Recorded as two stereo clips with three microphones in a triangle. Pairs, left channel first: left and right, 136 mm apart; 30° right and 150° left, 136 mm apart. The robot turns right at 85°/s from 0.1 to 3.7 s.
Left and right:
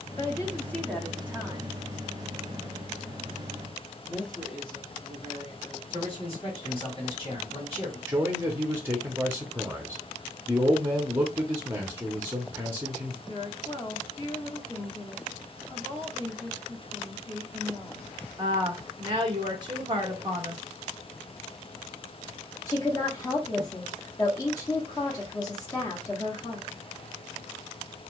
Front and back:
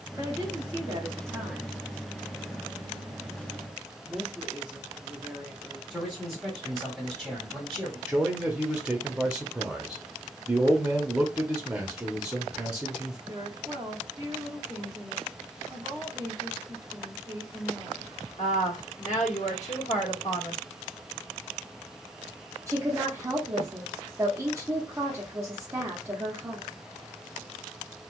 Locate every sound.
0.2 s a woman speaking: 110° left, 0.9 m; by 1.8 s 110° right, 0.9 m
4.0 s a woman speaking: 70° left, 0.9 m
5.9 s a man speaking: 65° left, 1.6 m
8.1 s a man speaking: 135° right, 0.6 m
13.3 s a woman speaking: 105° left, 0.9 m
18.4 s a woman speaking: 40° right, 1.1 m
22.7 s a woman speaking: 105° left, 0.6 m